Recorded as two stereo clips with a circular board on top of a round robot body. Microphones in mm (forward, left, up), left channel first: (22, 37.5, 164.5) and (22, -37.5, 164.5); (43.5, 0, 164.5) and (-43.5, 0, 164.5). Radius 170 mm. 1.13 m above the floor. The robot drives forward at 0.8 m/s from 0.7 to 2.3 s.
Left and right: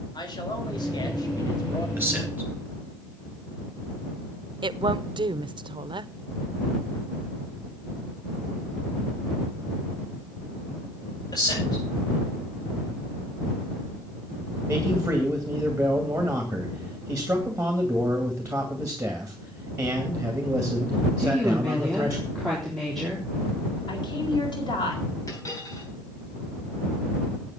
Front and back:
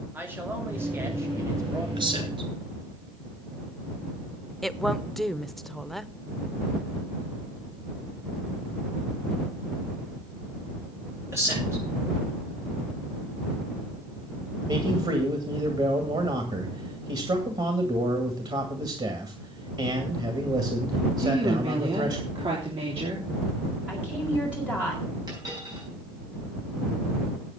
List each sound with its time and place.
0.1 s a man speaking: 115° left, 3 m; by 1.9 s 125° left, 3.5 m
2.0 s a man speaking: 155° right, 4 m; by 2.5 s 160° right, 4.5 m
4.6 s a woman speaking: 85° right, 0.7 m
11.3 s a man speaking: 120° left, 7.5 m
14.7 s a man speaking: 160° right, 2.5 m
21.2 s a woman speaking: straight behind, 3.5 m
23.9 s a woman speaking: 105° left, 4.5 m
25.3 s a dropped coin: 140° left, 6.5 m